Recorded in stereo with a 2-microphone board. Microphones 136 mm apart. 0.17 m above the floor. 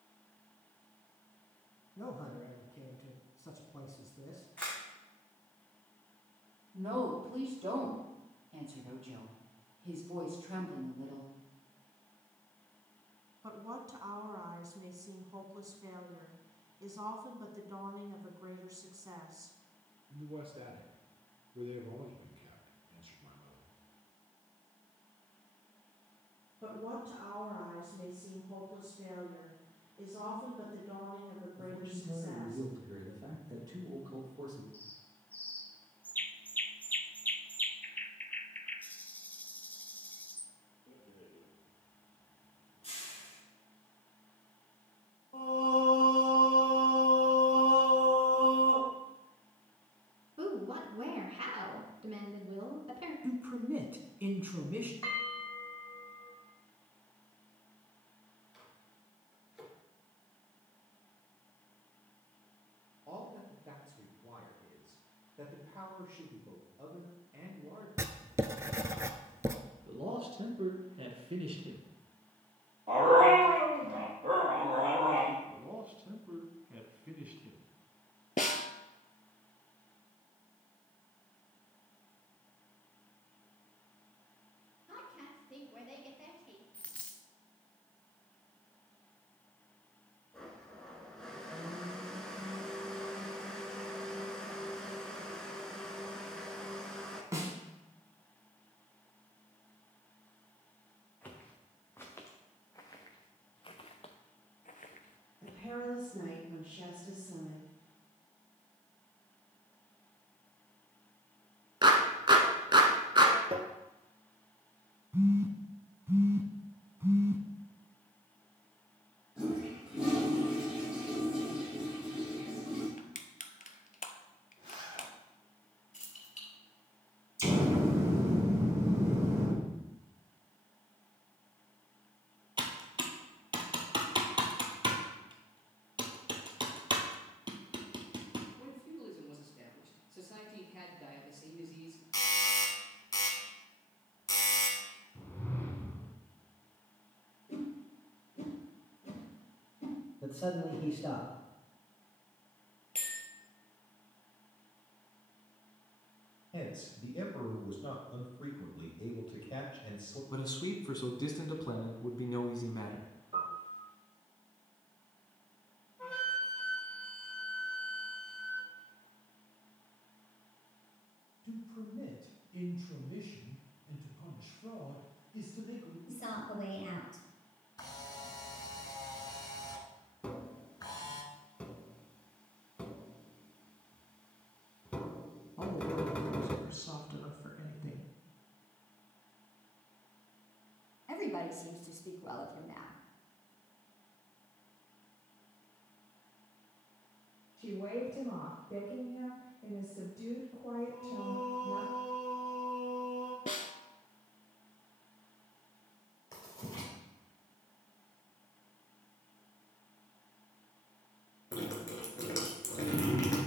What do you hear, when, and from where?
2.0 s a man speaking: 25° left (ahead or behind), 1.2 m
4.6 s a camera shutter: 10° left (ahead or behind), 3 m
6.7 s a woman speaking: 45° right (ahead or behind), 4.5 m
13.4 s a woman speaking: 25° right (ahead or behind), 1.2 m
20.1 s a man speaking: 40° right (ahead or behind), 1.9 m
26.6 s a woman speaking: 15° right (ahead or behind), 3 m
31.6 s a man speaking: 30° right (ahead or behind), 3.5 m
34.7 s a bird: 10° left (ahead or behind), 0.5 m
40.9 s a rattle: 45° left (ahead or behind), 2.5 m
45.3 s singing: 75° left (ahead or behind), 3 m
50.4 s a woman speaking: 45° right (ahead or behind), 1.5 m
53.2 s a man speaking: 15° right (ahead or behind), 1.3 m
55.0 s a bell: 25° left (ahead or behind), 3 m
58.5 s a microwave: 5° right (ahead or behind), 3 m
63.1 s a man speaking: 20° right (ahead or behind), 3.5 m
68.0 s writing: 20° right (ahead or behind), 0.6 m
69.9 s a man speaking: 45° right (ahead or behind), 1.6 m
72.9 s a dog barking: 45° right (ahead or behind), 3 m
75.5 s a man speaking: 10° right (ahead or behind), 1.2 m
78.4 s a snare drum: 80° left, 0.6 m
84.9 s a woman speaking: 5° right (ahead or behind), 3 m
86.7 s a dropped coin: 10° left (ahead or behind), 1.2 m
90.3 s a blender: 5° left (ahead or behind), 1.2 m
97.3 s a snare drum: 25° right (ahead or behind), 1.7 m
101.2 s footsteps: 10° left (ahead or behind), 2.5 m; by 105.6 s 80° left, 1.0 m
105.4 s a woman speaking: 10° right (ahead or behind), 4.5 m
111.8 s a clap: 35° right (ahead or behind), 1.2 m
113.5 s tapping: 45° right (ahead or behind), 0.9 m
115.1 s a phone buzzing: 20° right (ahead or behind), 0.7 m
119.4 s a toilet flushing: 5° right (ahead or behind), 4.5 m
123.0 s crushing: 70° left (ahead or behind), 0.7 m
124.6 s a zipper: 40° right (ahead or behind), 4.5 m
125.9 s keys jangling: 65° left (ahead or behind), 2 m
127.4 s an explosion: 20° right (ahead or behind), 1.9 m
132.6 s typing on a keyboard: 35° right (ahead or behind), 1.1 m
138.6 s a man speaking: centre (ahead or behind), 4 m
142.1 s a doorbell: 30° left (ahead or behind), 1.5 m
145.2 s a whoosh: 15° left (ahead or behind), 0.8 m
147.5 s a whoosh: 55° left (ahead or behind), 2 m
150.2 s a man speaking: 5° left (ahead or behind), 4.5 m
152.9 s a bell: 5° left (ahead or behind), 2.5 m
156.5 s a man speaking: 35° left (ahead or behind), 3 m
160.3 s a man speaking: 30° left (ahead or behind), 1.1 m
163.3 s a piano: 40° right (ahead or behind), 2.5 m
166.0 s a flute: 10° left (ahead or behind), 1.7 m
171.4 s a man speaking: 25° left (ahead or behind), 3.5 m
176.1 s a woman speaking: 70° left (ahead or behind), 3.5 m
177.8 s a camera shutter: 30° left (ahead or behind), 1.2 m
180.2 s tapping: 10° left (ahead or behind), 0.5 m
185.6 s a woman speaking: 20° left (ahead or behind), 1.2 m
191.1 s a woman speaking: 20° left (ahead or behind), 1.2 m
197.6 s a woman speaking: 20° left (ahead or behind), 3.5 m
200.9 s singing: 65° right (ahead or behind), 1.5 m
203.5 s a snare drum: 70° left (ahead or behind), 0.5 m
206.3 s writing: 25° left (ahead or behind), 3.5 m
211.5 s dripping: 25° left (ahead or behind), 2 m